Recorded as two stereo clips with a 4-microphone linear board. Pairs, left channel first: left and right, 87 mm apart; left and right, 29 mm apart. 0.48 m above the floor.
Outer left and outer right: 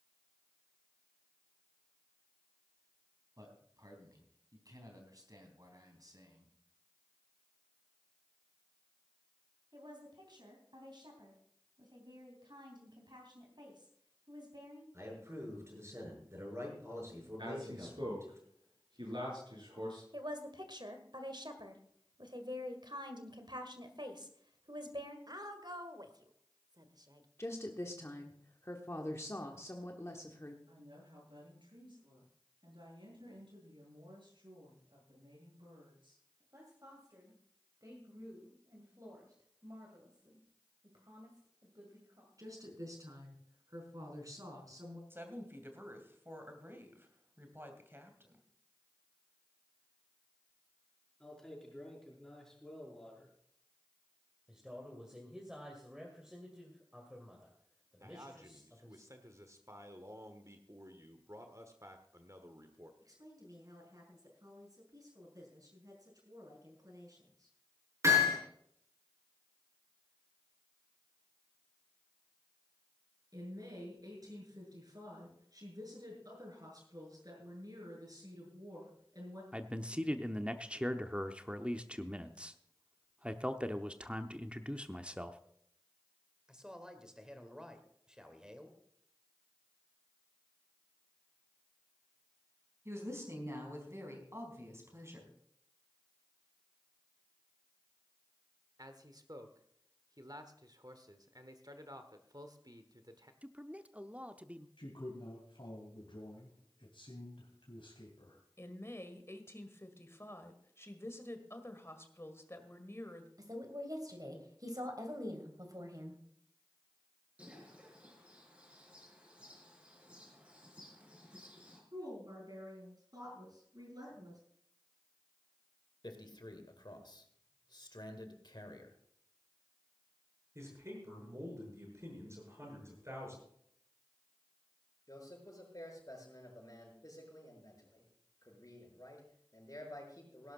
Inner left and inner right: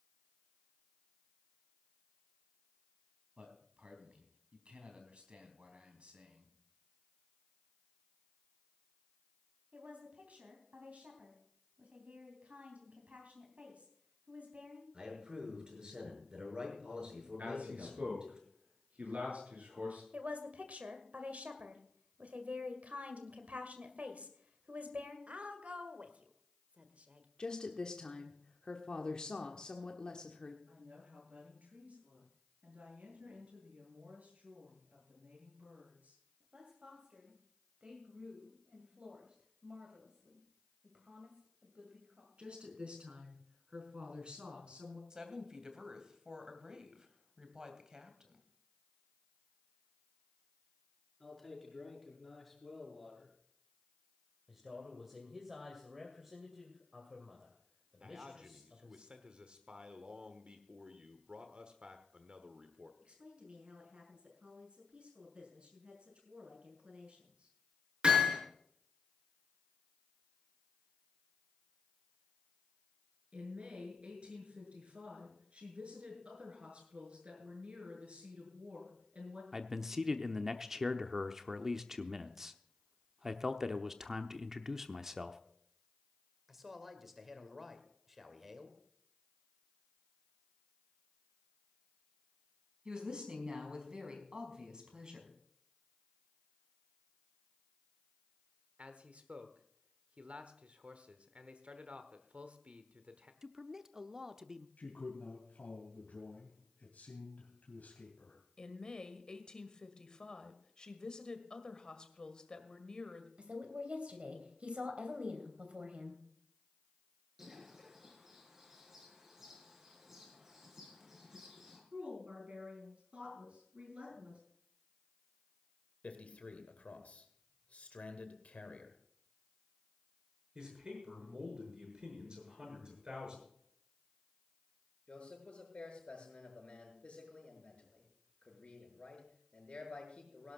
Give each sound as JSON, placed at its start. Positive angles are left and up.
{"t": 3.4, "sound": "a man speaking", "side_deg": -45, "distance_m": 3.5}
{"t": 9.7, "sound": "a woman speaking", "side_deg": -60, "distance_m": 3.0}
{"t": 14.9, "sound": "a man speaking", "side_deg": -35, "distance_m": 6.5}
{"t": 17.4, "sound": "a man speaking", "side_deg": -70, "distance_m": 9.0}
{"t": 20.1, "sound": "a woman speaking", "side_deg": -60, "distance_m": 2.0}
{"t": 25.3, "sound": "a woman speaking", "side_deg": -55, "distance_m": 1.8}
{"t": 27.4, "sound": "a woman speaking", "side_deg": 30, "distance_m": 1.3}
{"t": 30.7, "sound": "a woman speaking", "side_deg": -75, "distance_m": 9.0}
{"t": 36.5, "sound": "a woman speaking", "side_deg": -45, "distance_m": 3.0}
{"t": 42.4, "sound": "a woman speaking", "side_deg": -40, "distance_m": 4.5}
{"t": 45.1, "sound": "a woman speaking", "side_deg": -25, "distance_m": 2.5}
{"t": 51.2, "sound": "a man speaking", "side_deg": 5, "distance_m": 5.5}
{"t": 54.5, "sound": "a man speaking", "side_deg": -10, "distance_m": 2.5}
{"t": 58.0, "sound": "a man speaking", "side_deg": -40, "distance_m": 1.2}
{"t": 63.0, "sound": "a woman speaking", "side_deg": -45, "distance_m": 6.5}
{"t": 68.0, "sound": "hammering", "side_deg": -35, "distance_m": 6.0}
{"t": 73.3, "sound": "a woman speaking", "side_deg": -45, "distance_m": 6.5}
{"t": 79.5, "sound": "a man speaking", "side_deg": -15, "distance_m": 0.8}
{"t": 86.5, "sound": "a man speaking", "side_deg": -10, "distance_m": 2.0}
{"t": 92.8, "sound": "a woman speaking", "side_deg": -35, "distance_m": 4.5}
{"t": 98.8, "sound": "a man speaking", "side_deg": -50, "distance_m": 1.2}
{"t": 103.4, "sound": "a man speaking", "side_deg": -20, "distance_m": 0.7}
{"t": 104.8, "sound": "a man speaking", "side_deg": 75, "distance_m": 3.0}
{"t": 108.6, "sound": "a woman speaking", "side_deg": 30, "distance_m": 1.9}
{"t": 113.4, "sound": "a woman speaking", "side_deg": -45, "distance_m": 3.0}
{"t": 117.4, "sound": "a bird", "side_deg": -15, "distance_m": 4.5}
{"t": 121.9, "sound": "a woman speaking", "side_deg": -50, "distance_m": 8.5}
{"t": 126.0, "sound": "a man speaking", "side_deg": 55, "distance_m": 2.5}
{"t": 130.6, "sound": "a man speaking", "side_deg": -35, "distance_m": 7.0}
{"t": 135.1, "sound": "a man speaking", "side_deg": 45, "distance_m": 6.5}